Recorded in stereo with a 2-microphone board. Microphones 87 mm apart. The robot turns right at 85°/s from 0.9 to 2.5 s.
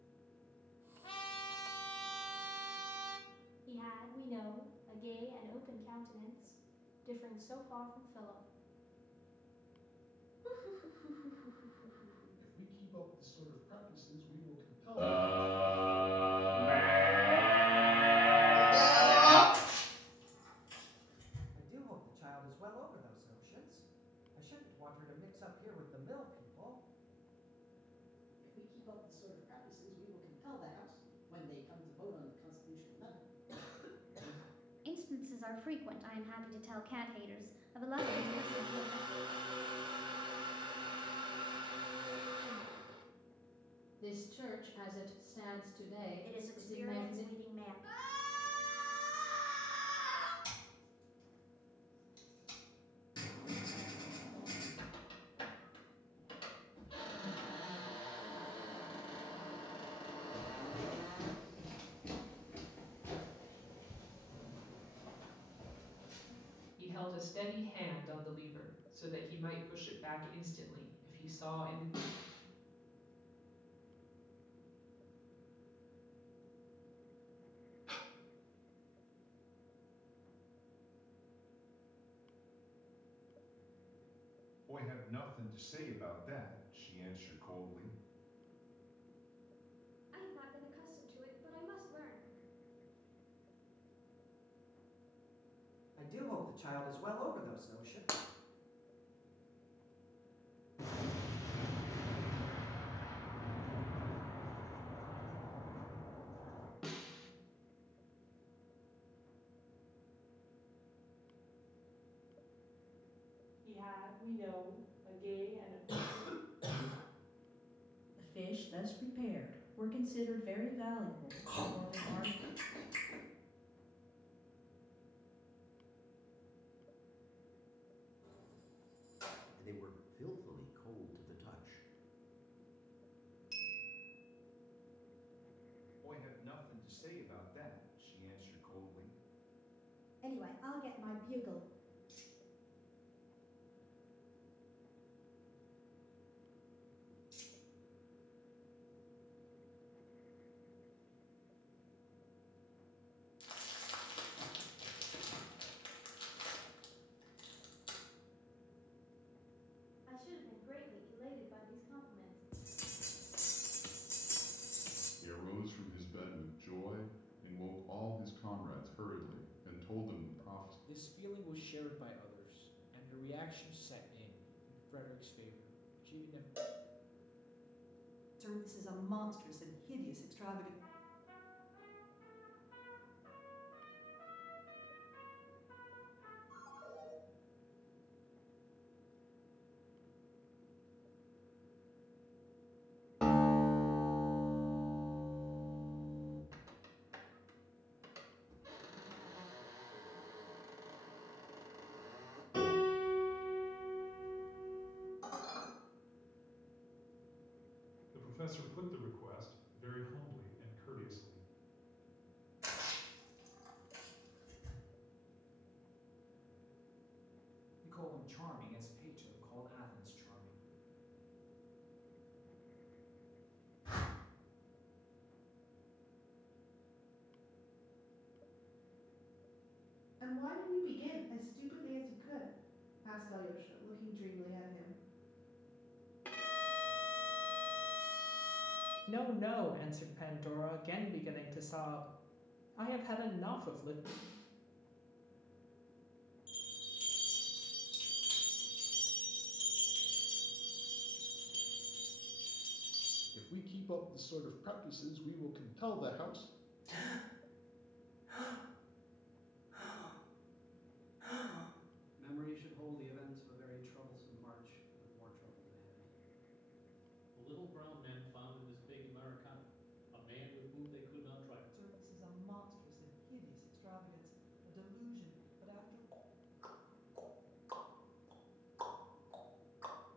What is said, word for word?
He had, we know, a gay and open countenance, differing so far from Philip. If we keep up this sort of practices, we will compel uh... I do hope the child is well over those notions. I shouldn't want her to mix up here with the mill people. If we keep up this sort of practices, we will compel the House, when they come to vote on the constitutional amendment. Instances are frequent, I am happy to tell cat-haters, of allowing to listen to a... This church, as it stands today, it is experience is reading man. He held a steady hand on the lever, so that he might push it back instantly if he saw in the... I have nothing to say about that, she answered coldly. I have not been accustomed to it, but I must learn. I do hope the child is well over those notions. He had, we know, a gay and... The fish thus prepared were considered very valuable, forming articles... They were filthily cold to the touch. I have nothing to say about that, she answered coldly. Anyway, I'll get my bugle. I should have been greatly elated by these compliments. He arose from his bed with joy and woke all his comrades hurriedly and told them the prophecy. This feeling was shared by others, and a reaction set in in Frederick's favor, which even if... Sir, this is a monstrous and hideous extravagance. The professor put the request very humbly and courteously. We call him charming as Plato called Athens charming. And why didn't you begin as stupidly as you could? Asked Alyosha, looking dreamily at him. No, no, answered Pandora, again beginning to sob. I have had enough of lit... If we keep up this sort of practices, we will compel the House... Memory should hold the events of a very troublesome march with more troubles ahead. The little brown men found in this big Americano a man with whom they could not trifle. Sir, this is a monstrous and hideous extravagance, a delusion, but after...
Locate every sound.
1.0 s a trumpet: 85° left, 0.6 m; by 3.3 s 150° right, 0.6 m
3.7 s a woman speaking: 30° left (ahead or behind), 1.2 m
10.4 s laughter: 50° left (ahead or behind), 2.5 m
12.4 s a man speaking: 80° left, 1.8 m
15.0 s a scream: 20° left (ahead or behind), 1.8 m
19.5 s a splash: 50° left (ahead or behind), 2 m
21.6 s a man speaking: 40° right (ahead or behind), 0.7 m
28.4 s a man speaking: 25° left (ahead or behind), 1.8 m
33.5 s a cough: 35° left (ahead or behind), 1.3 m
34.9 s a woman speaking: 10° right (ahead or behind), 0.6 m
38.0 s a blender: 65° right (ahead or behind), 0.6 m
44.0 s a woman speaking: 40° left (ahead or behind), 0.9 m
46.2 s a woman speaking: 20° left (ahead or behind), 1.2 m
47.8 s a shout: 20° left (ahead or behind), 2 m
50.4 s scissors: 60° left (ahead or behind), 1.5 m
53.2 s writing: 60° left (ahead or behind), 1.0 m
54.8 s a squeak: 80° left, 1.2 m
60.3 s footsteps: 5° right (ahead or behind), 1.9 m; by 66.7 s 30° left (ahead or behind), 3 m
66.8 s a woman speaking: 40° left (ahead or behind), 2.5 m
71.9 s a snare drum: 50° left (ahead or behind), 1.1 m
77.9 s breathing: 5° left (ahead or behind), 0.5 m
84.7 s a man speaking: 10° left (ahead or behind), 1.7 m
90.1 s a woman speaking: 10° right (ahead or behind), 1.3 m
96.0 s a man speaking: 55° left (ahead or behind), 1.3 m
98.1 s breaking glass: 30° left (ahead or behind), 0.6 m
100.8 s an explosion: 35° left (ahead or behind), 0.7 m
106.8 s a snare drum: 5° left (ahead or behind), 0.6 m
113.6 s a woman speaking: 25° right (ahead or behind), 1.2 m
115.9 s a cough: 75° left (ahead or behind), 1.5 m
118.2 s a woman speaking: 15° left (ahead or behind), 1.4 m
121.3 s chewing: 55° left (ahead or behind), 2.0 m
128.2 s keys jangling: 40° left (ahead or behind), 1.9 m
129.6 s a man speaking: 35° left (ahead or behind), 0.7 m
133.5 s a clink: 5° right (ahead or behind), 1.1 m
136.0 s a man speaking: 85° left, 1.5 m
140.2 s a woman speaking: 25° left (ahead or behind), 1.3 m
142.1 s a dropped coin: 65° left (ahead or behind), 2.5 m
147.3 s a dropped coin: 55° left (ahead or behind), 2 m
153.4 s crumpling: 70° left (ahead or behind), 0.8 m
160.1 s a woman speaking: 20° left (ahead or behind), 1.3 m
162.5 s a bell: 30° left (ahead or behind), 0.5 m
165.2 s a man speaking: 60° left (ahead or behind), 0.9 m
170.9 s a man speaking: 75° left (ahead or behind), 0.6 m
176.6 s a cowbell: 20° right (ahead or behind), 0.7 m
178.4 s a woman speaking: 5° right (ahead or behind), 1.1 m
180.8 s a trumpet: 40° left (ahead or behind), 2.5 m
186.5 s a ringtone: 40° left (ahead or behind), 2.5 m
193.2 s a guitar: 5° left (ahead or behind), 0.8 m
196.5 s a squeak: 35° right (ahead or behind), 0.6 m
202.5 s a piano: 60° left (ahead or behind), 2.5 m
205.2 s dishes clattering: 45° left (ahead or behind), 1.1 m
208.1 s a man speaking: 45° left (ahead or behind), 1.7 m
212.6 s a splash: 35° right (ahead or behind), 1.2 m
217.8 s a man speaking: 35° left (ahead or behind), 2.5 m
223.8 s a whoosh: 55° left (ahead or behind), 2.5 m
230.2 s a woman speaking: 70° left (ahead or behind), 0.9 m
236.2 s a violin: 20° left (ahead or behind), 0.6 m
239.1 s a woman speaking: 45° left (ahead or behind), 0.7 m
244.1 s a snare drum: 30° left (ahead or behind), 1.1 m
246.5 s a bell: 80° left, 1.0 m
253.3 s a man speaking: 75° left (ahead or behind), 0.6 m
256.9 s a gasp: 40° left (ahead or behind), 2.5 m
262.2 s a man speaking: 20° left (ahead or behind), 1.9 m
267.4 s a man speaking: 60° left (ahead or behind), 2 m
271.7 s a woman speaking: 60° right (ahead or behind), 0.7 m
276.1 s ticking: 25° right (ahead or behind), 1.0 m